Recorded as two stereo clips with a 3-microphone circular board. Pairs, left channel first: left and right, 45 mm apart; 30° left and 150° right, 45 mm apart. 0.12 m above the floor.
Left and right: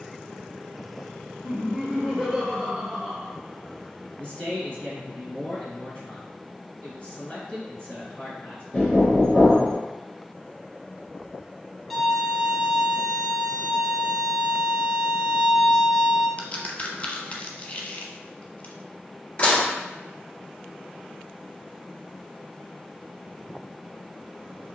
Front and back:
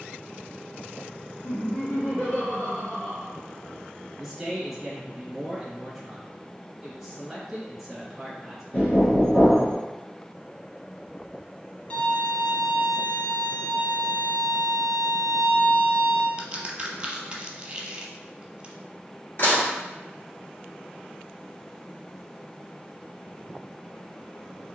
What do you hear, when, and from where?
1.4 s laughter: 5° left, 1.6 m
4.2 s a man speaking: 120° left, 1.9 m
8.7 s knocking: 45° left, 1.7 m
11.9 s a violin: 5° right, 0.7 m
16.4 s a crack: 145° left, 0.7 m
19.4 s dishes clattering: 45° left, 1.3 m